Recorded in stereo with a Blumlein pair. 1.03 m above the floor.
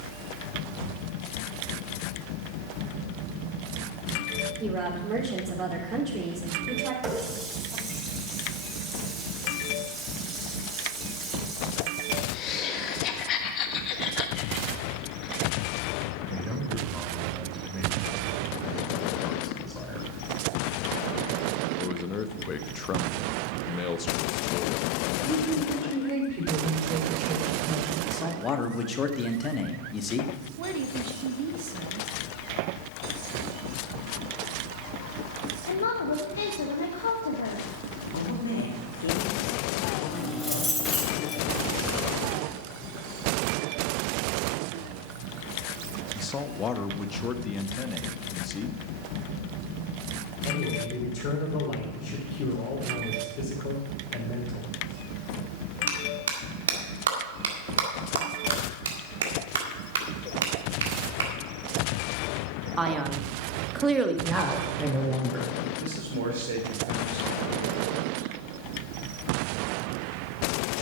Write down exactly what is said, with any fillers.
He robbed merchants of other countries who tried to... Earthquake, Trump, maelstrom. Salt water would short the antennae, you see? Where do you think she is, sir? And Mama wouldn't answer when I called to her. Oh, man. Salt water would short the antennae, you see? Anyway, the return of the light should cure all ailments, physical and mental. Ion. Clearly now. And no longer. This is more sacred.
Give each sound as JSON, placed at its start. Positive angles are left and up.
{"t": 4.6, "sound": "a woman speaking", "azimuth_deg": -25, "distance_m": 3.0}
{"t": 7.0, "sound": "a running tap", "azimuth_deg": -20, "distance_m": 3.5}
{"t": 12.3, "sound": "laughter", "azimuth_deg": 35, "distance_m": 1.4}
{"t": 16.2, "sound": "a man speaking", "azimuth_deg": 0, "distance_m": 5.0}
{"t": 21.8, "sound": "a man speaking", "azimuth_deg": 30, "distance_m": 1.0}
{"t": 25.2, "sound": "a woman speaking", "azimuth_deg": -40, "distance_m": 4.0}
{"t": 28.1, "sound": "a man speaking", "azimuth_deg": 25, "distance_m": 1.6}
{"t": 30.6, "sound": "a woman speaking", "azimuth_deg": -50, "distance_m": 1.2}
{"t": 35.7, "sound": "a woman speaking", "azimuth_deg": 70, "distance_m": 0.9}
{"t": 38.0, "sound": "a woman speaking", "azimuth_deg": 70, "distance_m": 2.0}
{"t": 40.1, "sound": "keys jangling", "azimuth_deg": 10, "distance_m": 3.5}
{"t": 46.1, "sound": "a man speaking", "azimuth_deg": 25, "distance_m": 1.1}
{"t": 50.4, "sound": "a man speaking", "azimuth_deg": 40, "distance_m": 3.0}
{"t": 55.9, "sound": "a clap", "azimuth_deg": -65, "distance_m": 1.9}
{"t": 62.8, "sound": "a man speaking", "azimuth_deg": -10, "distance_m": 1.7}
{"t": 64.2, "sound": "a man speaking", "azimuth_deg": -5, "distance_m": 1.6}
{"t": 65.8, "sound": "a man speaking", "azimuth_deg": -60, "distance_m": 3.0}